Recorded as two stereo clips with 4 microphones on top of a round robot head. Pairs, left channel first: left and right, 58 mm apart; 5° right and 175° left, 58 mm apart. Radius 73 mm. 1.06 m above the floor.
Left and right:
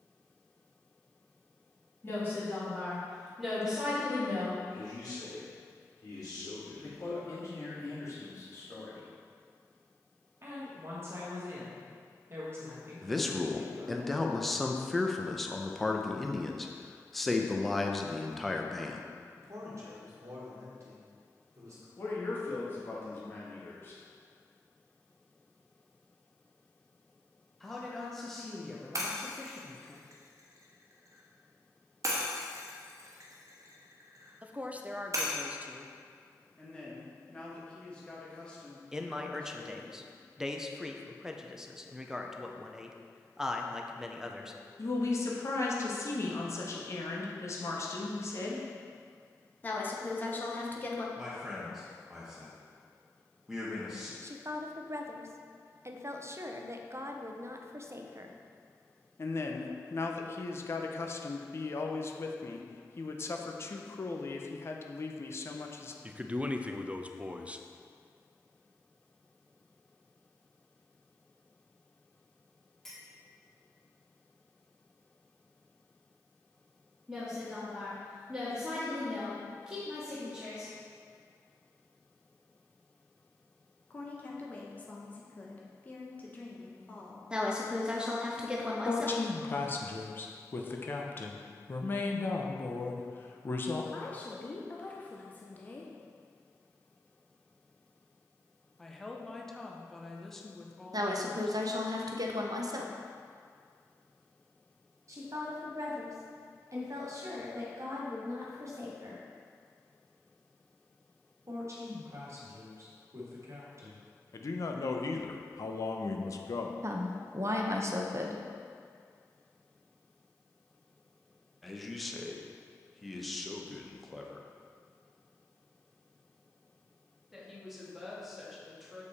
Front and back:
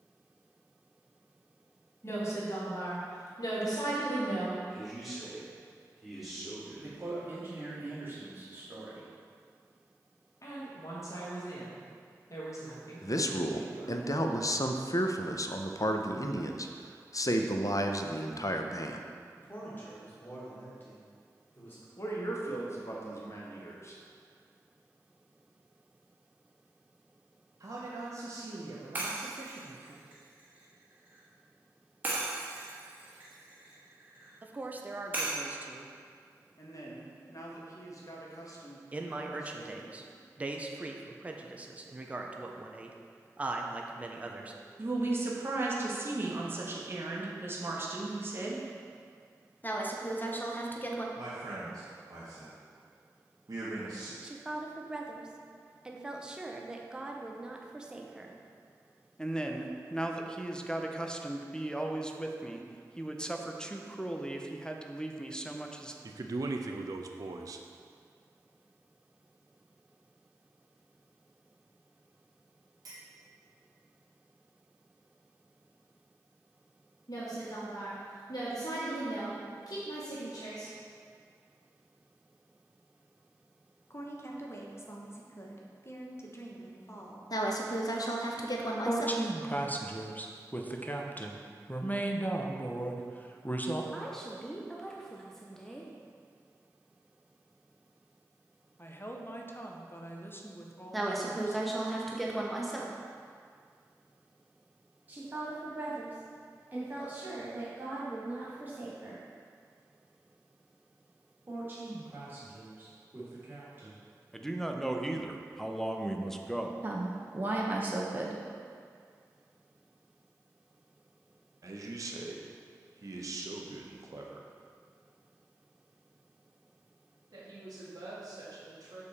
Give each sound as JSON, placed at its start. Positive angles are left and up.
{"t": 2.0, "sound": "a woman speaking", "azimuth_deg": 40, "distance_m": 2.0}
{"t": 4.7, "sound": "a man speaking", "azimuth_deg": 85, "distance_m": 2.5}
{"t": 6.8, "sound": "a man speaking", "azimuth_deg": 125, "distance_m": 2.5}
{"t": 10.4, "sound": "a woman speaking", "azimuth_deg": -40, "distance_m": 1.2}
{"t": 13.0, "sound": "a man speaking", "azimuth_deg": 5, "distance_m": 0.6}
{"t": 19.4, "sound": "a man speaking", "azimuth_deg": -55, "distance_m": 1.7}
{"t": 22.0, "sound": "a man speaking", "azimuth_deg": 35, "distance_m": 1.3}
{"t": 27.6, "sound": "a man speaking", "azimuth_deg": 175, "distance_m": 0.9}
{"t": 28.9, "sound": "breaking glass", "azimuth_deg": -120, "distance_m": 1.1}
{"t": 34.4, "sound": "a woman speaking", "azimuth_deg": -145, "distance_m": 0.7}
{"t": 36.6, "sound": "a man speaking", "azimuth_deg": 15, "distance_m": 1.4}
{"t": 38.9, "sound": "a man speaking", "azimuth_deg": -160, "distance_m": 0.7}
{"t": 44.8, "sound": "a woman speaking", "azimuth_deg": 125, "distance_m": 1.3}
{"t": 49.6, "sound": "a woman speaking", "azimuth_deg": 45, "distance_m": 1.1}
{"t": 51.2, "sound": "a man speaking", "azimuth_deg": -170, "distance_m": 1.2}
{"t": 54.2, "sound": "a woman speaking", "azimuth_deg": -110, "distance_m": 0.7}
{"t": 59.2, "sound": "a man speaking", "azimuth_deg": 70, "distance_m": 0.7}
{"t": 66.0, "sound": "a man speaking", "azimuth_deg": -160, "distance_m": 0.5}
{"t": 72.8, "sound": "a clink", "azimuth_deg": 175, "distance_m": 1.9}
{"t": 77.1, "sound": "a woman speaking", "azimuth_deg": -15, "distance_m": 1.6}
{"t": 83.9, "sound": "a woman speaking", "azimuth_deg": 30, "distance_m": 1.2}
{"t": 87.3, "sound": "a woman speaking", "azimuth_deg": -15, "distance_m": 0.8}
{"t": 88.8, "sound": "a woman speaking", "azimuth_deg": 50, "distance_m": 0.8}
{"t": 93.9, "sound": "a woman speaking", "azimuth_deg": 70, "distance_m": 0.8}
{"t": 98.8, "sound": "a woman speaking", "azimuth_deg": 10, "distance_m": 0.8}
{"t": 100.9, "sound": "a woman speaking", "azimuth_deg": -95, "distance_m": 0.7}
{"t": 105.1, "sound": "a woman speaking", "azimuth_deg": -120, "distance_m": 1.7}
{"t": 111.5, "sound": "a woman speaking", "azimuth_deg": -125, "distance_m": 1.5}
{"t": 114.3, "sound": "a man speaking", "azimuth_deg": 80, "distance_m": 0.7}
{"t": 116.8, "sound": "a woman speaking", "azimuth_deg": -125, "distance_m": 0.6}
{"t": 121.6, "sound": "a man speaking", "azimuth_deg": 180, "distance_m": 1.0}
{"t": 127.3, "sound": "a woman speaking", "azimuth_deg": -175, "distance_m": 2.0}